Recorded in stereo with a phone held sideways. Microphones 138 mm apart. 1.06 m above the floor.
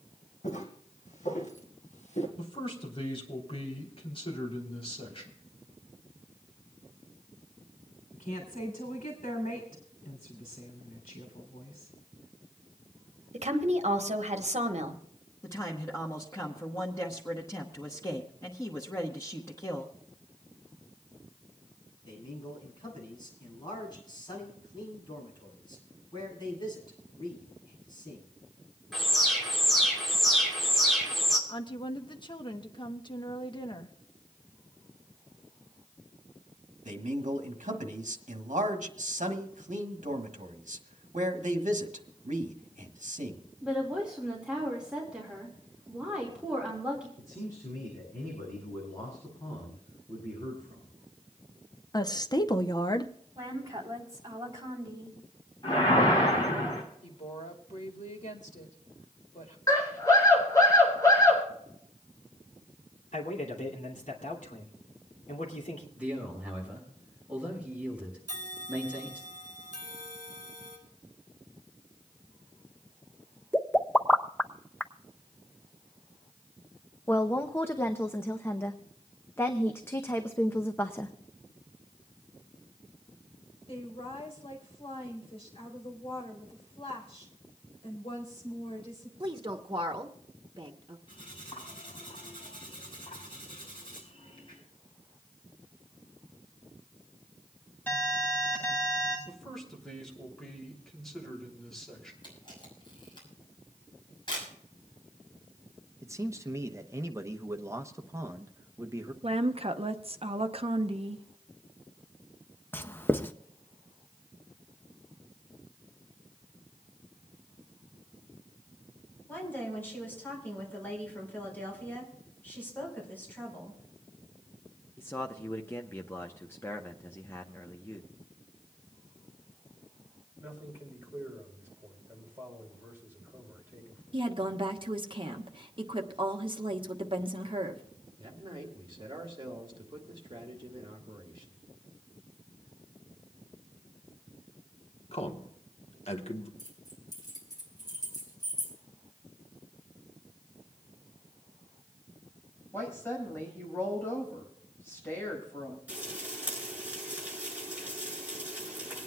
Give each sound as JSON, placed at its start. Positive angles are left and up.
{"t": 0.4, "sound": "footsteps", "side_deg": 60, "distance_m": 2.5}
{"t": 2.4, "sound": "a man speaking", "side_deg": 40, "distance_m": 3.5}
{"t": 8.1, "sound": "a woman speaking", "side_deg": 85, "distance_m": 3.0}
{"t": 13.3, "sound": "a woman speaking", "side_deg": -55, "distance_m": 1.1}
{"t": 15.4, "sound": "a man speaking", "side_deg": 20, "distance_m": 1.1}
{"t": 22.1, "sound": "a man speaking", "side_deg": 30, "distance_m": 8.0}
{"t": 28.9, "sound": "an alarm", "side_deg": 0, "distance_m": 3.0}
{"t": 31.5, "sound": "a woman speaking", "side_deg": 35, "distance_m": 1.0}
{"t": 36.9, "sound": "a man speaking", "side_deg": -60, "distance_m": 1.5}
{"t": 43.6, "sound": "a woman speaking", "side_deg": -10, "distance_m": 2.0}
{"t": 47.2, "sound": "a man speaking", "side_deg": 25, "distance_m": 9.0}
{"t": 51.9, "sound": "a woman speaking", "side_deg": 30, "distance_m": 0.7}
{"t": 53.4, "sound": "a woman speaking", "side_deg": -25, "distance_m": 3.5}
{"t": 55.6, "sound": "a whoosh", "side_deg": 35, "distance_m": 4.0}
{"t": 57.0, "sound": "a woman speaking", "side_deg": 65, "distance_m": 2.0}
{"t": 59.7, "sound": "a scream", "side_deg": 25, "distance_m": 8.0}
{"t": 63.1, "sound": "a man speaking", "side_deg": 65, "distance_m": 2.5}
{"t": 66.0, "sound": "a man speaking", "side_deg": -10, "distance_m": 6.0}
{"t": 68.3, "sound": "a bell", "side_deg": -30, "distance_m": 4.5}
{"t": 73.5, "sound": "a pop", "side_deg": 5, "distance_m": 0.5}
{"t": 77.1, "sound": "a woman speaking", "side_deg": 15, "distance_m": 0.7}
{"t": 83.7, "sound": "a woman speaking", "side_deg": 45, "distance_m": 4.0}
{"t": 89.2, "sound": "a woman speaking", "side_deg": -30, "distance_m": 0.9}
{"t": 91.1, "sound": "cutlery clinking", "side_deg": 40, "distance_m": 5.0}
{"t": 97.9, "sound": "an alarm", "side_deg": 15, "distance_m": 9.0}
{"t": 99.3, "sound": "a man speaking", "side_deg": 5, "distance_m": 3.5}
{"t": 102.2, "sound": "a camera shutter", "side_deg": 35, "distance_m": 6.5}
{"t": 106.0, "sound": "a man speaking", "side_deg": -20, "distance_m": 0.9}
{"t": 109.2, "sound": "a woman speaking", "side_deg": -45, "distance_m": 0.7}
{"t": 112.7, "sound": "writing", "side_deg": 15, "distance_m": 0.5}
{"t": 119.3, "sound": "a woman speaking", "side_deg": 15, "distance_m": 4.0}
{"t": 125.0, "sound": "a man speaking", "side_deg": 15, "distance_m": 0.7}
{"t": 130.4, "sound": "a man speaking", "side_deg": -15, "distance_m": 4.0}
{"t": 134.1, "sound": "a woman speaking", "side_deg": -40, "distance_m": 1.1}
{"t": 138.2, "sound": "a man speaking", "side_deg": -35, "distance_m": 2.0}
{"t": 145.1, "sound": "a man speaking", "side_deg": 50, "distance_m": 1.3}
{"t": 146.6, "sound": "keys jangling", "side_deg": 30, "distance_m": 4.0}
{"t": 152.7, "sound": "a woman speaking", "side_deg": 15, "distance_m": 6.0}
{"t": 155.9, "sound": "frying", "side_deg": -10, "distance_m": 7.5}